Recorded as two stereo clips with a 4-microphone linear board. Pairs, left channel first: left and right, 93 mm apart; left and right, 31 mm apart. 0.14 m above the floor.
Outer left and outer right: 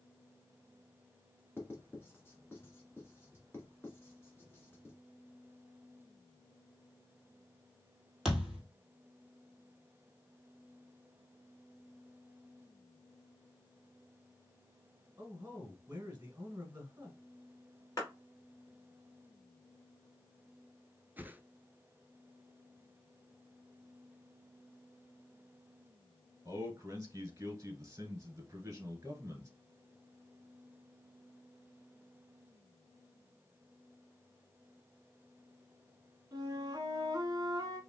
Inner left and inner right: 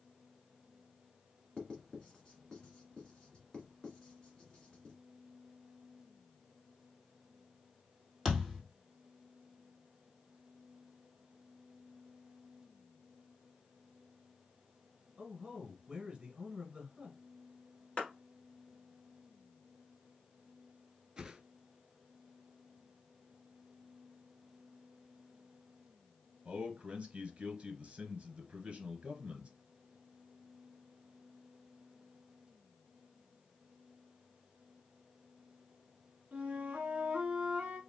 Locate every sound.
1.6 s writing: 25° left (ahead or behind), 1.7 m
8.2 s a thud: 5° right (ahead or behind), 1.9 m
15.2 s a man speaking: 20° right (ahead or behind), 1.2 m
18.0 s a clap: 40° left (ahead or behind), 2 m
21.2 s a whoosh: 20° right (ahead or behind), 0.5 m
26.4 s a man speaking: 30° right (ahead or behind), 1.6 m
36.3 s a flute: 40° right (ahead or behind), 1.3 m